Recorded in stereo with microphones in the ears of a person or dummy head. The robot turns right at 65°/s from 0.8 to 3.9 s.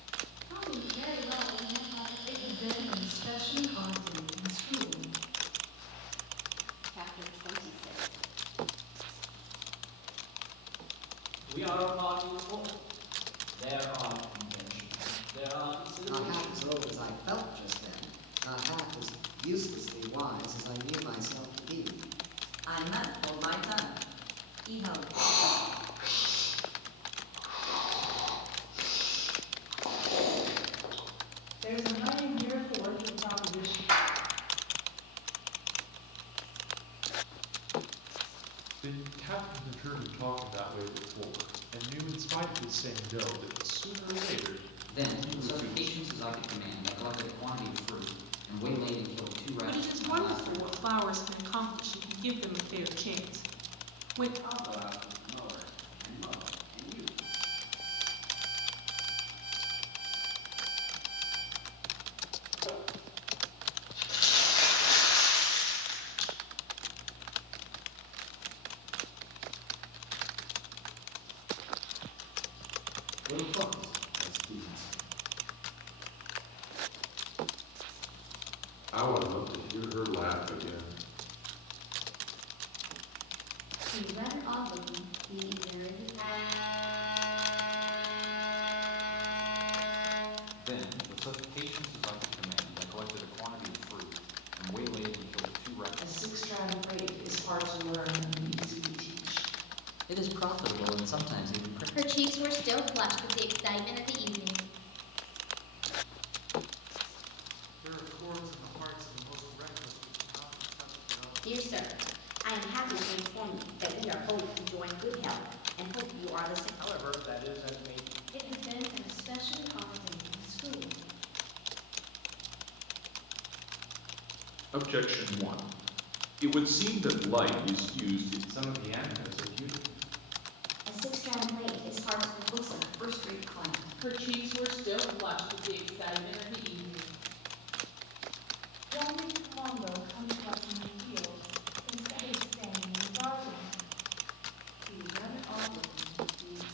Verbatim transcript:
Inventing special content in school. Chapter twenty-six. We are a party of four. There are conventions. There are considerations. Not half as old as I felt just then. Not half as uselessly wise as I knew myself to be. I must hold my tongue. Evil. There is a mighty miracle working proposition. The captain had heard him talking that way before, and knew in spite of his saying no that sooner or later. Then, with such patience as I could command, I collected a quantity of fruit, and waylaid and killed two rabbits. But it is wonderful what flowers can accomplish if you give them a fair chance. When I'll go out with the mower, and mow, and you. Little focus, as students say. I would love to hear her laugh again. He went off with me, he inherited. Then, with such patience as I could command, I collected a quantity of fruit, and waylaid and killed two rabbits. A six-strand braid is hard to learn and easy to teach. It is profitable and sometimes even pretty. Her cheeks were still flushed with the excitement of the evening. There are chords in the hearts of the most reckless which cannot be touched without. Dear sir, I am happy to inform you that we are both enjoying good health and hope you are the same. However, that is as may be. It had been an especially hard day in school. Objection one. It would seem that light is used in some of the animals of unity. A six-strand braid is hard to looks like a first-rate client. Her cheeks were still flushed with the excitement of the evening. Why did Commando come to us in the field instead of staying in the garden? He went off with me. He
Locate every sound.
0.5 s a woman speaking: 155° right, 2.5 m; by 2.1 s 65° right, 2.5 m
2.2 s a woman speaking: 150° left, 1.6 m; by 5.2 s 100° right, 1.6 m
6.9 s a woman speaking: 10° right (ahead or behind), 0.8 m
11.5 s a man speaking: 20° right (ahead or behind), 1.9 m
16.1 s a man speaking: 80° right, 1.1 m
22.7 s a woman speaking: 75° right (ahead or behind), 1.4 m
25.1 s breathing: 70° left (ahead or behind), 1.3 m
31.6 s a woman speaking: 50° left (ahead or behind), 1.4 m
33.9 s a clap: 45° right (ahead or behind), 2.5 m
38.8 s a man speaking: 50° right (ahead or behind), 0.6 m
44.9 s a man speaking: 50° left (ahead or behind), 2.0 m
49.7 s a woman speaking: 80° right, 0.7 m
54.4 s a man speaking: 45° right (ahead or behind), 1.0 m
57.2 s an alarm clock: 30° left (ahead or behind), 1.9 m
62.6 s crumpling: 30° left (ahead or behind), 1.7 m
73.3 s a man speaking: 45° right (ahead or behind), 1.0 m
78.9 s a man speaking: 55° left (ahead or behind), 2 m
83.9 s a woman speaking: 35° right (ahead or behind), 1.1 m
86.2 s a violin: 55° left (ahead or behind), 0.9 m
90.6 s a man speaking: 15° left (ahead or behind), 1.0 m
96.0 s a woman speaking: 40° right (ahead or behind), 2.5 m
100.1 s a man speaking: 80° left, 0.9 m
102.0 s a woman speaking: 60° left (ahead or behind), 1.0 m
107.8 s a man speaking: 60° right (ahead or behind), 0.8 m
111.4 s a woman speaking: 75° left (ahead or behind), 1.0 m
116.8 s a man speaking: 65° left (ahead or behind), 1.0 m
118.3 s a woman speaking: 15° left (ahead or behind), 1.3 m
124.7 s a man speaking: 10° right (ahead or behind), 1.1 m
128.5 s a man speaking: 50° right (ahead or behind), 1.7 m
130.9 s a woman speaking: 5° right (ahead or behind), 1.9 m
132.5 s a woman speaking: 10° left (ahead or behind), 2.5 m
134.0 s a woman speaking: 35° left (ahead or behind), 1.4 m
138.9 s a woman speaking: 15° left (ahead or behind), 2.5 m
144.9 s a woman speaking: 30° left (ahead or behind), 2 m